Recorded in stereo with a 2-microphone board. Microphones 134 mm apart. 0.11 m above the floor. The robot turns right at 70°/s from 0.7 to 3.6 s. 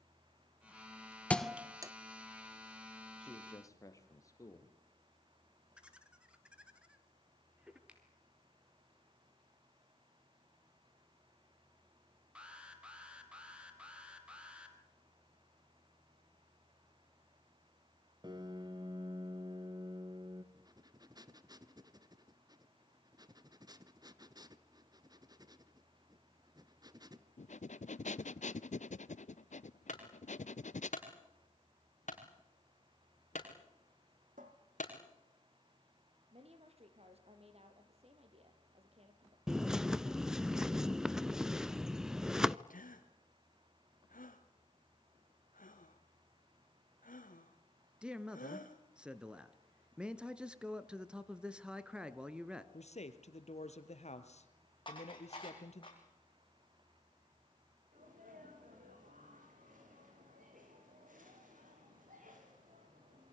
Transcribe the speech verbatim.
She was just fresh from school. Many of our streetcars are made out of the same idea as a can of paint. Dear mother, said the lad, mayn't I just go up to the top of this high crag while you rest? We're safe to the doors of the house. The minute we step into...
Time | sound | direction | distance
1.3 | a thud | 10° left (ahead or behind) | 0.7 m
3.2 | a man speaking | centre (ahead or behind) | 3.5 m
5.8 | laughter | 10° right (ahead or behind) | 2.5 m
7.9 | a finger snap | 10° right (ahead or behind) | 3.5 m
12.3 | an alarm | 10° right (ahead or behind) | 3 m
18.2 | a piano | 35° right (ahead or behind) | 1.8 m
20.5 | breathing | 30° right (ahead or behind) | 1.3 m
27.4 | breathing | 65° left (ahead or behind) | 0.6 m
29.9 | a clunk | 60° left (ahead or behind) | 5 m
34.4 | a cupboard door | 80° right | 3 m
36.3 | a woman speaking | 50° right (ahead or behind) | 4 m
39.5 | a bird | 5° right (ahead or behind) | 0.6 m
42.7 | a gasp | 85° left | 3 m
48.0 | a man speaking | 5° right (ahead or behind) | 1.4 m
52.7 | a man speaking | 55° left (ahead or behind) | 2.5 m
54.9 | dishes clattering | 40° left (ahead or behind) | 6 m
57.9 | a sneeze | 80° right | 6.5 m